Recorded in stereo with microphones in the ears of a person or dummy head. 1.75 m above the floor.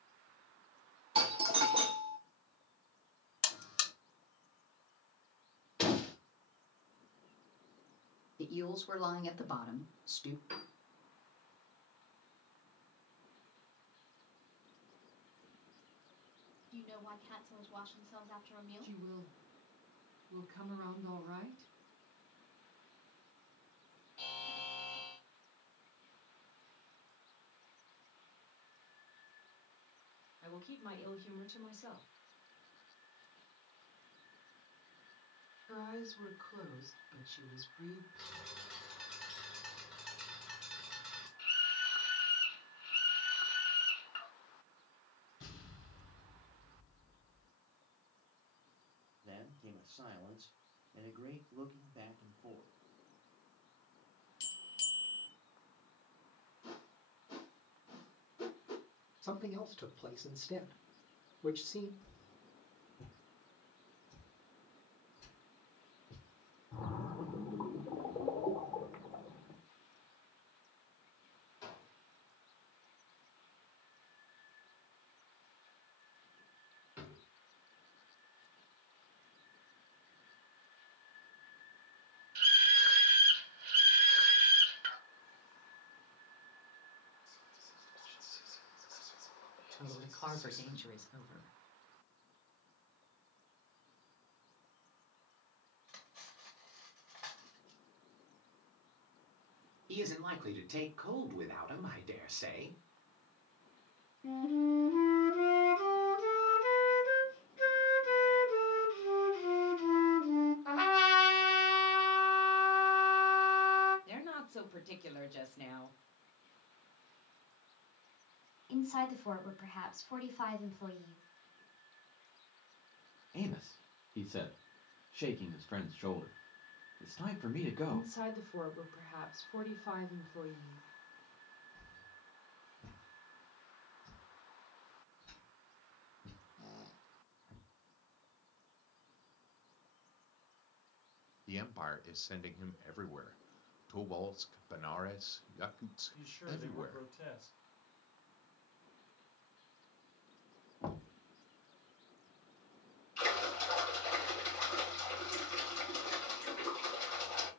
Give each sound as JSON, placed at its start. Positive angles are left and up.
{"t": 1.1, "sound": "a doorbell", "side_deg": -35, "distance_m": 0.6}
{"t": 3.4, "sound": "a buzzer", "side_deg": 80, "distance_m": 1.1}
{"t": 5.8, "sound": "a door slam", "side_deg": 10, "distance_m": 2.0}
{"t": 8.4, "sound": "a woman speaking", "side_deg": 25, "distance_m": 1.5}
{"t": 10.5, "sound": "a piano", "side_deg": -35, "distance_m": 1.1}
{"t": 16.7, "sound": "a woman speaking", "side_deg": 15, "distance_m": 3.5}
{"t": 18.8, "sound": "a woman speaking", "side_deg": -70, "distance_m": 0.6}
{"t": 24.2, "sound": "a buzzer", "side_deg": 10, "distance_m": 2.5}
{"t": 30.4, "sound": "a woman speaking", "side_deg": 20, "distance_m": 2.0}
{"t": 35.7, "sound": "a woman speaking", "side_deg": 20, "distance_m": 3.5}
{"t": 38.1, "sound": "a bird", "side_deg": -5, "distance_m": 0.8}
{"t": 41.4, "sound": "a scream", "side_deg": 15, "distance_m": 1.0}
{"t": 45.4, "sound": "an explosion", "side_deg": 30, "distance_m": 3.5}
{"t": 49.2, "sound": "a man speaking", "side_deg": -30, "distance_m": 0.7}
{"t": 54.4, "sound": "a bell", "side_deg": 25, "distance_m": 1.6}
{"t": 56.6, "sound": "a whoosh", "side_deg": 30, "distance_m": 2.5}
{"t": 59.2, "sound": "a man speaking", "side_deg": 10, "distance_m": 2.5}
{"t": 62.0, "sound": "a whoosh", "side_deg": 45, "distance_m": 1.5}
{"t": 66.7, "sound": "a splash", "side_deg": 15, "distance_m": 1.2}
{"t": 71.6, "sound": "a gunshot", "side_deg": 25, "distance_m": 2.0}
{"t": 77.0, "sound": "a drawer", "side_deg": -5, "distance_m": 1.6}
{"t": 82.3, "sound": "a scream", "side_deg": -45, "distance_m": 0.7}
{"t": 87.3, "sound": "whispering", "side_deg": 40, "distance_m": 0.6}
{"t": 89.8, "sound": "a woman speaking", "side_deg": 15, "distance_m": 1.6}
{"t": 95.9, "sound": "cutlery clinking", "side_deg": 0, "distance_m": 1.1}
{"t": 99.9, "sound": "a man speaking", "side_deg": -50, "distance_m": 0.9}
{"t": 104.2, "sound": "a flute", "side_deg": 40, "distance_m": 3.5}
{"t": 110.7, "sound": "a trumpet", "side_deg": 25, "distance_m": 3.5}
{"t": 114.1, "sound": "a woman speaking", "side_deg": 45, "distance_m": 1.3}
{"t": 118.7, "sound": "a woman speaking", "side_deg": 30, "distance_m": 1.2}
{"t": 123.3, "sound": "a man speaking", "side_deg": 15, "distance_m": 0.8}
{"t": 127.9, "sound": "a woman speaking", "side_deg": 65, "distance_m": 0.8}
{"t": 131.8, "sound": "a whoosh", "side_deg": 10, "distance_m": 2.0}
{"t": 136.6, "sound": "a squeak", "side_deg": 30, "distance_m": 3.5}
{"t": 141.5, "sound": "a man speaking", "side_deg": 25, "distance_m": 0.6}
{"t": 146.1, "sound": "a man speaking", "side_deg": 50, "distance_m": 0.9}
{"t": 150.8, "sound": "knocking", "side_deg": 30, "distance_m": 1.4}
{"t": 153.2, "sound": "a splash", "side_deg": 15, "distance_m": 3.0}